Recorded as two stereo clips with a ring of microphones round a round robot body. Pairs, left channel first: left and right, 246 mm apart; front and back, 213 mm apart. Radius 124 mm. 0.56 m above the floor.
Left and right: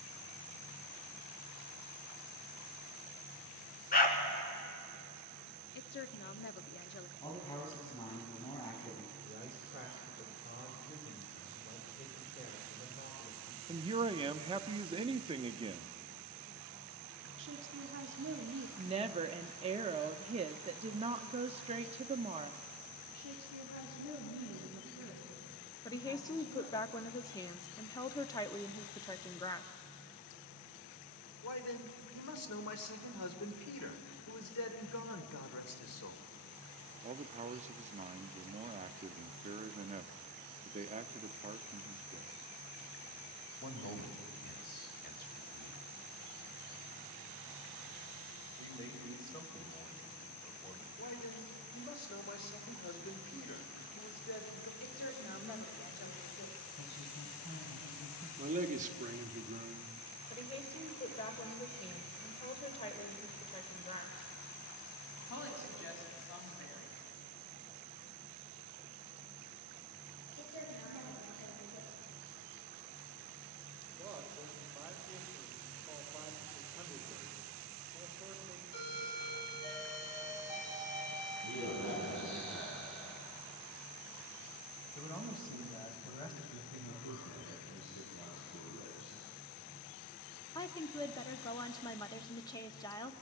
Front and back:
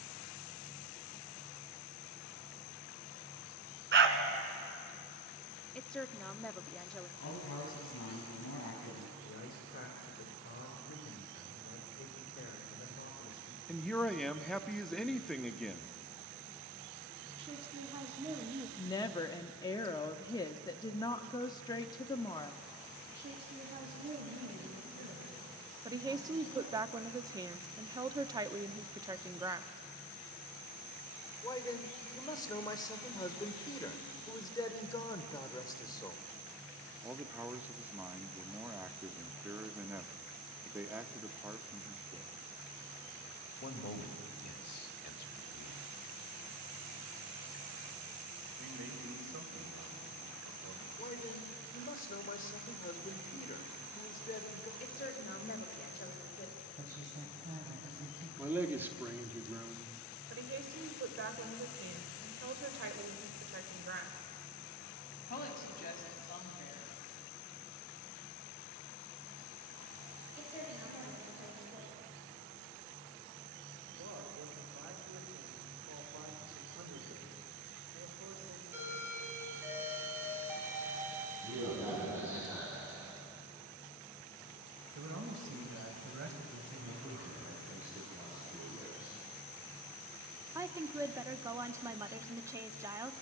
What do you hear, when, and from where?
3.9 s a dog barking: 145° left, 1.9 m
5.8 s a woman speaking: 85° left, 0.7 m
7.2 s a man speaking: 20° left, 4.5 m
9.2 s a man speaking: 35° left, 3 m
13.7 s a man speaking: 85° right, 0.6 m
17.4 s a woman speaking: 115° right, 1.0 m
18.8 s a woman speaking: 50° right, 0.6 m
23.1 s a woman speaking: 140° left, 3.5 m
25.9 s a woman speaking: 140° left, 0.6 m
31.4 s a man speaking: 70° left, 1.9 m
37.0 s a man speaking: 105° right, 0.6 m
43.6 s a man speaking: 40° left, 2.5 m
48.6 s a man speaking: 165° left, 3.5 m
51.0 s a man speaking: 45° left, 2.5 m
54.8 s a woman speaking: 40° left, 3 m
56.8 s a woman speaking: 130° left, 3.5 m
58.4 s a man speaking: 110° right, 1.1 m
60.3 s a woman speaking: 155° left, 2.5 m
65.3 s a woman speaking: 45° left, 4.5 m
70.4 s a woman speaking: 100° left, 9 m
73.9 s a man speaking: 175° right, 2.5 m
78.7 s a doorbell: 100° left, 8 m
85.0 s a man speaking: 160° left, 3.5 m
86.5 s a man speaking: 100° left, 8.5 m
90.5 s a woman speaking: 130° left, 0.8 m